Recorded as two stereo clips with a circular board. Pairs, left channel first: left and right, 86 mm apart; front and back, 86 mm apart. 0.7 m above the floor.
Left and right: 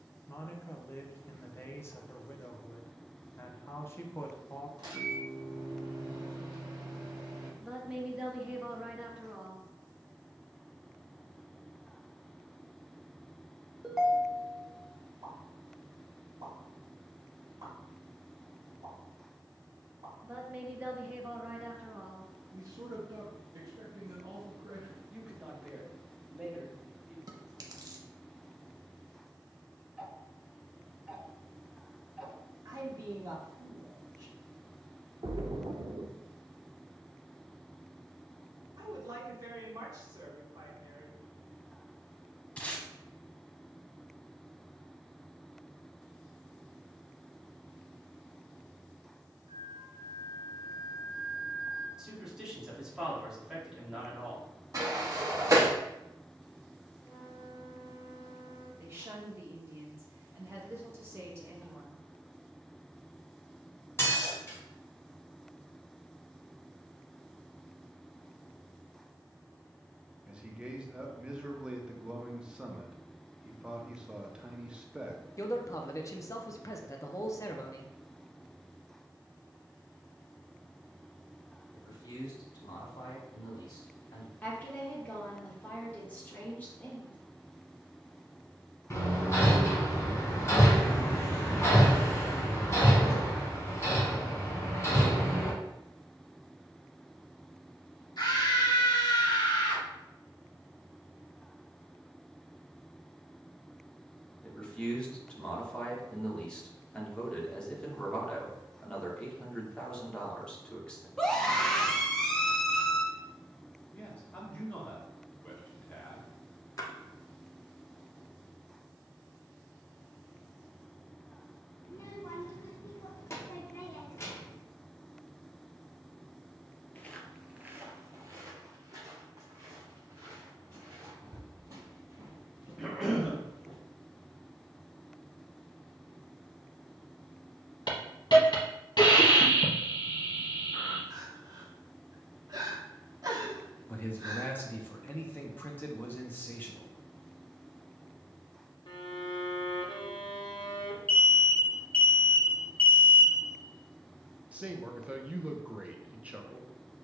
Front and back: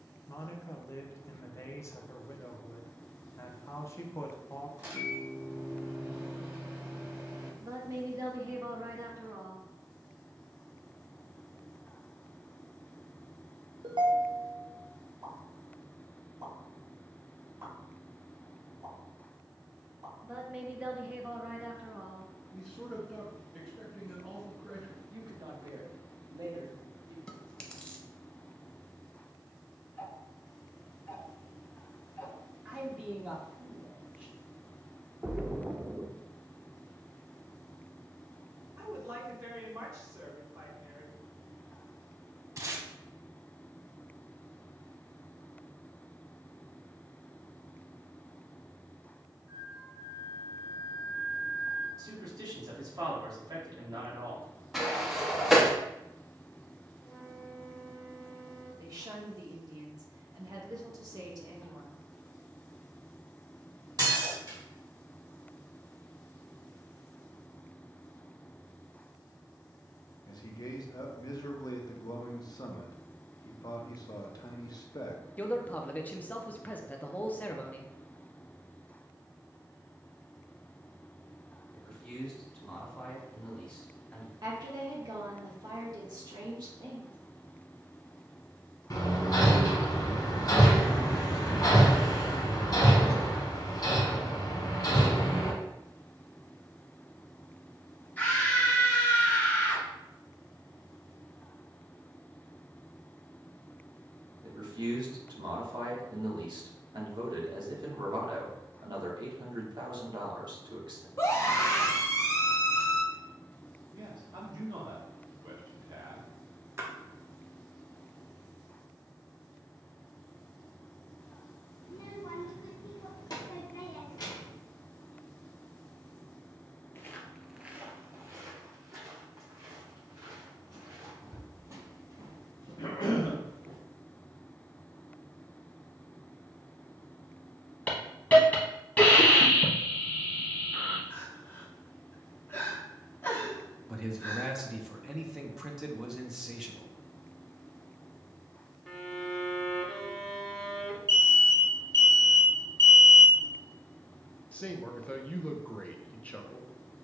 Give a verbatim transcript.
Monica lived in the days of her widowhood, and how she put off. But maybe they'll behave all right after all. But maybe they'll behave all right after all. We sort of not expecting an awful crash. You could not bear it. Later. I'm being a I would like it very much, sir, replied Mary. Superstitions of his followers affected him not at all. They shunned the Indians and had little to say to anyone. As he gazed up miserably at the glowing summit, he thought he saw a tiny speck. Fyodor Pavlovich himself was present at the whole ceremony. It refused to modify it in the least. And after they had gone, the fire did strange things. Refused to modify it in the least, and voted as if in bravado another eight hundred thousand dollars to extend. Yes, how did you know that? Questioned Tad. But his voracity for anything printed was insatiable. Say, Margatha, you look great, he chuckled.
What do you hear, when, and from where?
0.3 s a man speaking: 40° left, 0.6 m
4.8 s a microwave: 115° right, 1.7 m
7.6 s a woman speaking: 165° right, 1.0 m
13.8 s a ringtone: 175° right, 0.6 m
15.2 s a pop: 125° right, 2.5 m
20.2 s a woman speaking: 130° right, 0.6 m
22.5 s a man speaking: 95° right, 0.8 m
25.1 s a man speaking: 165° right, 1.0 m
27.3 s chewing: 75° right, 0.6 m
30.0 s ticking: 15° right, 0.7 m
32.6 s a man speaking: 110° right, 1.4 m
35.2 s a splash: 105° right, 0.5 m
38.8 s a woman speaking: 130° right, 1.7 m
42.6 s tape being pulled: 155° left, 0.7 m
49.5 s a flute: 125° right, 1.1 m
52.0 s a man speaking: 170° right, 1.5 m
54.7 s a sliding door: 95° right, 1.0 m
57.0 s a flute: 70° left, 2 m
58.8 s a woman speaking: 145° right, 1.2 m
64.0 s dishes clattering: 150° left, 1.6 m
70.3 s a man speaking: 15° right, 0.7 m
75.4 s a man speaking: 60° left, 0.6 m
81.7 s a man speaking: 75° left, 2 m
84.4 s a woman speaking: 160° left, 1.5 m
88.9 s hammering: 35° left, 1.3 m
98.2 s a scream: 65° left, 1.5 m
104.4 s a man speaking: 165° left, 1.2 m
111.2 s a scream: 10° left, 0.6 m
113.9 s a man speaking: 160° left, 1.1 m
116.8 s a splash: 130° left, 0.8 m
121.8 s a child speaking: 35° left, 0.8 m
127.0 s footsteps: 40° left, 0.8 m; by 131.1 s 135° right, 4.5 m
131.2 s footsteps: 120° right, 1.5 m; by 133.8 s 175° left, 1.4 m
132.8 s a cough: 5° right, 1.0 m
137.9 s a hiss: 70° left, 1.1 m
141.1 s crying: 60° right, 0.8 m
143.9 s a man speaking: 105° left, 0.6 m
148.9 s a violin: 85° left, 0.6 m
151.1 s an alarm: 160° left, 0.7 m
154.5 s a man speaking: 45° right, 0.5 m